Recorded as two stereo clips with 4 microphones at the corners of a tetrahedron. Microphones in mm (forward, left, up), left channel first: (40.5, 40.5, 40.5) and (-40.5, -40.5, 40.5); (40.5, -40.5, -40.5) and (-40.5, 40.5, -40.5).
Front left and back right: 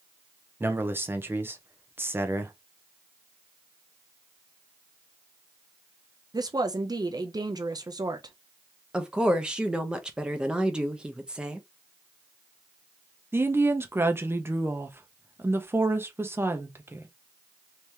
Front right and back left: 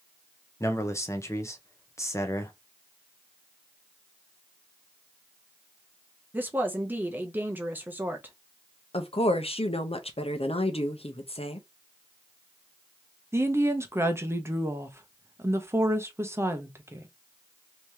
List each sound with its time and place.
0.6 s a man speaking: 80° right, 0.7 m
6.3 s a woman speaking: 165° right, 0.5 m
8.9 s a woman speaking: 55° right, 0.7 m
13.3 s a woman speaking: 175° left, 0.7 m